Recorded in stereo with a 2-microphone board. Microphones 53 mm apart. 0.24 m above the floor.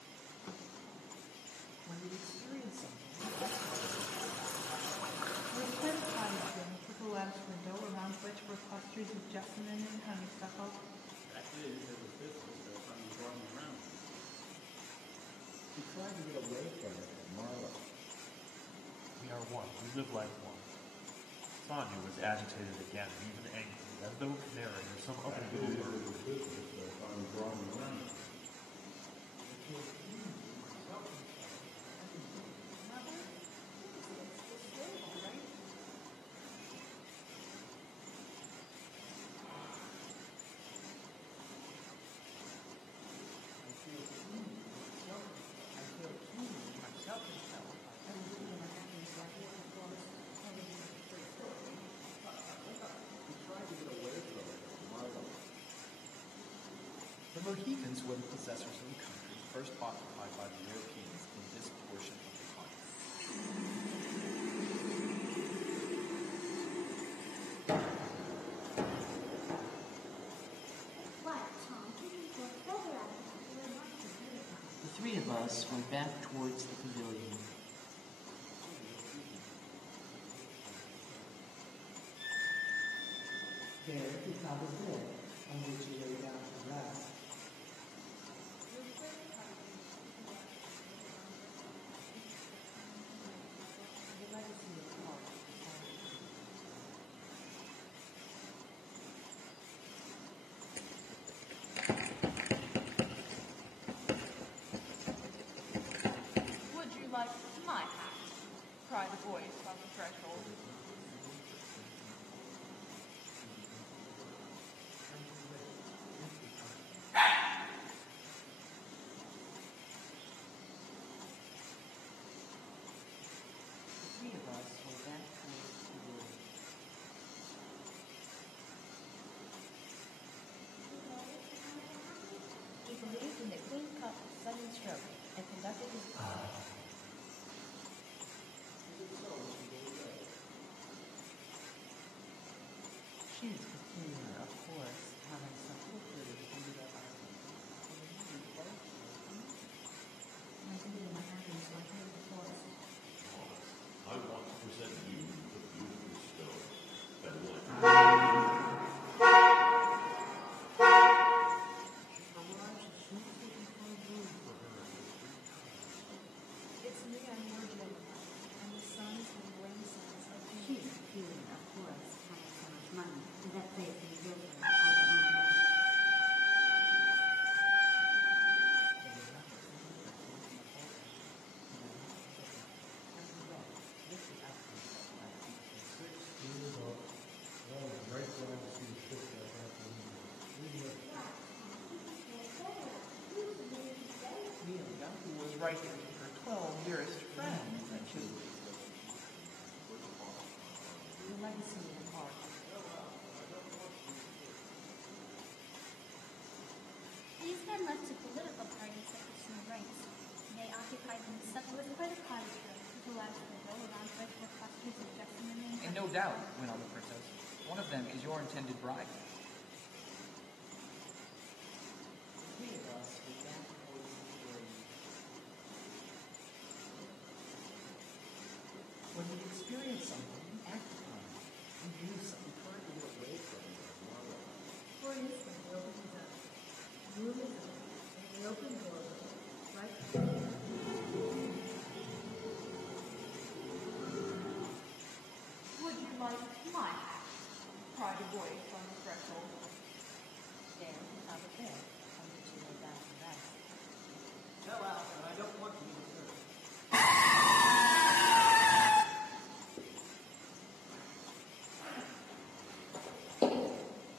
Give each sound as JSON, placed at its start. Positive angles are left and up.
{"t": 0.3, "sound": "a drawer", "side_deg": 55, "distance_m": 1.3}
{"t": 1.9, "sound": "a man speaking", "side_deg": -20, "distance_m": 1.2}
{"t": 3.2, "sound": "dripping", "side_deg": 45, "distance_m": 1.6}
{"t": 5.5, "sound": "a woman speaking", "side_deg": -15, "distance_m": 1.4}
{"t": 11.3, "sound": "a man speaking", "side_deg": 5, "distance_m": 3.0}
{"t": 15.8, "sound": "a man speaking", "side_deg": -30, "distance_m": 1.3}
{"t": 19.2, "sound": "a man speaking", "side_deg": -25, "distance_m": 1.0}
{"t": 25.2, "sound": "a man speaking", "side_deg": 55, "distance_m": 4.0}
{"t": 29.4, "sound": "a man speaking", "side_deg": 20, "distance_m": 5.5}
{"t": 32.8, "sound": "a woman speaking", "side_deg": 10, "distance_m": 1.6}
{"t": 39.4, "sound": "whispering", "side_deg": 25, "distance_m": 4.0}
{"t": 43.6, "sound": "a man speaking", "side_deg": -10, "distance_m": 5.0}
{"t": 45.8, "sound": "a man speaking", "side_deg": 5, "distance_m": 1.0}
{"t": 48.1, "sound": "a woman speaking", "side_deg": 50, "distance_m": 1.8}
{"t": 51.1, "sound": "a man speaking", "side_deg": 80, "distance_m": 7.0}
{"t": 53.3, "sound": "a man speaking", "side_deg": 10, "distance_m": 2.0}
{"t": 57.3, "sound": "a man speaking", "side_deg": -5, "distance_m": 1.2}
{"t": 62.8, "sound": "a running tap", "side_deg": 60, "distance_m": 3.0}
{"t": 67.7, "sound": "a gunshot", "side_deg": -40, "distance_m": 2.5}
{"t": 71.2, "sound": "a woman speaking", "side_deg": 10, "distance_m": 3.0}
{"t": 73.5, "sound": "a woman speaking", "side_deg": 40, "distance_m": 2.5}
{"t": 74.8, "sound": "a woman speaking", "side_deg": 10, "distance_m": 1.3}
{"t": 78.6, "sound": "a man speaking", "side_deg": -45, "distance_m": 2.5}
{"t": 82.2, "sound": "a violin", "side_deg": -25, "distance_m": 4.5}
{"t": 83.8, "sound": "a woman speaking", "side_deg": 75, "distance_m": 4.5}
{"t": 88.7, "sound": "a woman speaking", "side_deg": 70, "distance_m": 4.0}
{"t": 94.1, "sound": "a woman speaking", "side_deg": -30, "distance_m": 1.5}
{"t": 100.8, "sound": "a rattle", "side_deg": -75, "distance_m": 0.9}
{"t": 106.7, "sound": "a woman speaking", "side_deg": 20, "distance_m": 1.1}
{"t": 110.3, "sound": "a man speaking", "side_deg": 65, "distance_m": 3.5}
{"t": 117.1, "sound": "a dog barking", "side_deg": -25, "distance_m": 5.0}
{"t": 124.0, "sound": "a woman speaking", "side_deg": 35, "distance_m": 1.2}
{"t": 130.9, "sound": "a woman speaking", "side_deg": 55, "distance_m": 8.0}
{"t": 132.9, "sound": "a woman speaking", "side_deg": -15, "distance_m": 1.3}
{"t": 136.1, "sound": "breathing", "side_deg": 55, "distance_m": 9.0}
{"t": 138.8, "sound": "a man speaking", "side_deg": 65, "distance_m": 5.0}
{"t": 143.3, "sound": "a woman speaking", "side_deg": 20, "distance_m": 1.0}
{"t": 145.9, "sound": "a man speaking", "side_deg": -25, "distance_m": 1.2}
{"t": 150.6, "sound": "a woman speaking", "side_deg": -55, "distance_m": 2.5}
{"t": 153.1, "sound": "a man speaking", "side_deg": 15, "distance_m": 5.5}
{"t": 157.7, "sound": "a car horn", "side_deg": -10, "distance_m": 5.5}
{"t": 162.1, "sound": "a man speaking", "side_deg": -45, "distance_m": 2.0}
{"t": 166.8, "sound": "a woman speaking", "side_deg": -20, "distance_m": 1.2}
{"t": 170.6, "sound": "a woman speaking", "side_deg": -40, "distance_m": 2.5}
{"t": 174.6, "sound": "a trumpet", "side_deg": -55, "distance_m": 0.6}
{"t": 179.0, "sound": "a man speaking", "side_deg": 35, "distance_m": 1.5}
{"t": 185.7, "sound": "a man speaking", "side_deg": -55, "distance_m": 3.5}
{"t": 191.0, "sound": "a woman speaking", "side_deg": 30, "distance_m": 3.5}
{"t": 194.6, "sound": "a woman speaking", "side_deg": -10, "distance_m": 1.6}
{"t": 197.3, "sound": "a man speaking", "side_deg": -35, "distance_m": 1.9}
{"t": 201.2, "sound": "a woman speaking", "side_deg": 40, "distance_m": 1.4}
{"t": 202.6, "sound": "a man speaking", "side_deg": 0, "distance_m": 4.5}
{"t": 207.4, "sound": "a woman speaking", "side_deg": -10, "distance_m": 1.3}
{"t": 211.7, "sound": "a woman speaking", "side_deg": 45, "distance_m": 1.6}
{"t": 215.8, "sound": "a man speaking", "side_deg": 5, "distance_m": 1.1}
{"t": 222.4, "sound": "a woman speaking", "side_deg": 0, "distance_m": 5.0}
{"t": 229.1, "sound": "a man speaking", "side_deg": -20, "distance_m": 1.6}
{"t": 232.4, "sound": "a man speaking", "side_deg": 60, "distance_m": 2.0}
{"t": 235.0, "sound": "a woman speaking", "side_deg": 45, "distance_m": 2.5}
{"t": 240.0, "sound": "a toilet flushing", "side_deg": 65, "distance_m": 4.0}
{"t": 245.8, "sound": "a woman speaking", "side_deg": -45, "distance_m": 1.4}
{"t": 250.7, "sound": "a woman speaking", "side_deg": 30, "distance_m": 1.3}
{"t": 254.6, "sound": "a man speaking", "side_deg": -35, "distance_m": 2.5}
{"t": 256.9, "sound": "a scream", "side_deg": 45, "distance_m": 1.4}
{"t": 259.8, "sound": "a zipper", "side_deg": 25, "distance_m": 4.0}